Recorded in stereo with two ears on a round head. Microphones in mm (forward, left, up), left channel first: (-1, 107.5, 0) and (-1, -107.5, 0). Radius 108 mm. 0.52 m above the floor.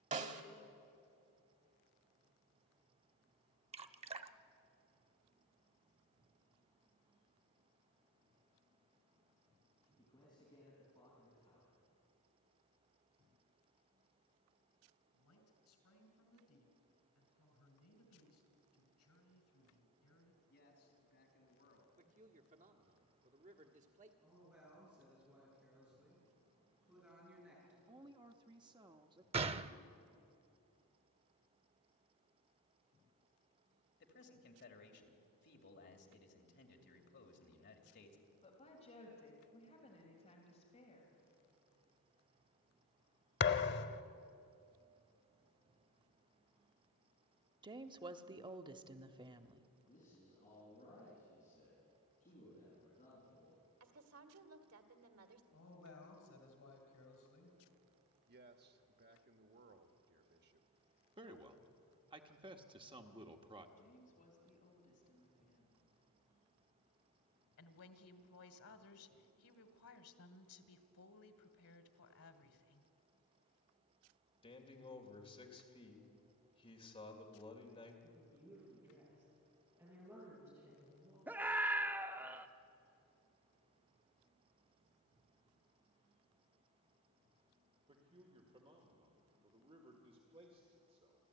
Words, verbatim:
The present Confederation, feeble as it is intended to repose in the United States. But by Jove, Dick, we haven't any time to spare. James was the oldest in the family. This is all right, he said. He would never have done more. As Cassandra looked up at the mother's... Oh, well, said his wife carelessly. Yes, back in the world, dear Bishop. Very well. I confess to some little pride. James was the oldest in the family. And when he employs others, he requires them to be fully prepared for everything. Standing over six feet, he saw the bloody knife. Beautifully dressed, and their mother was gently walking. Peculiar phenomenon, where the river displaced itself.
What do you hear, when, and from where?
0.1 s a snare drum: 30° right (ahead or behind), 1.3 m
3.7 s dripping: 25° right (ahead or behind), 0.6 m
10.0 s a man speaking: 20° left (ahead or behind), 4 m
15.1 s a man speaking: 75° left (ahead or behind), 5 m
20.5 s a man speaking: 50° left (ahead or behind), 4 m
22.0 s a man speaking: 30° right (ahead or behind), 1.5 m
24.2 s a man speaking: 5° right (ahead or behind), 9 m
27.9 s a woman speaking: 20° right (ahead or behind), 0.8 m
29.3 s a gunshot: 25° right (ahead or behind), 0.5 m
34.0 s a man speaking: 50° left (ahead or behind), 2.5 m
38.4 s a woman speaking: 25° left (ahead or behind), 3.5 m
43.4 s a thud: 45° left (ahead or behind), 0.7 m
47.6 s a woman speaking: 20° right (ahead or behind), 0.8 m
49.9 s a man speaking: 35° left (ahead or behind), 6 m
53.8 s a woman speaking: 65° right (ahead or behind), 1.8 m
55.5 s a man speaking: 70° left (ahead or behind), 3.5 m
58.3 s a man speaking: 45° right (ahead or behind), 1.6 m
61.2 s a man speaking: 20° right (ahead or behind), 1.2 m
63.8 s a woman speaking: 35° left (ahead or behind), 3.5 m
67.6 s a woman speaking: 65° left (ahead or behind), 1.6 m
74.4 s a man speaking: 25° left (ahead or behind), 2.5 m
78.0 s a woman speaking: 10° right (ahead or behind), 9.5 m
81.3 s a scream: 10° right (ahead or behind), 0.8 m
87.9 s a man speaking: 25° right (ahead or behind), 1.6 m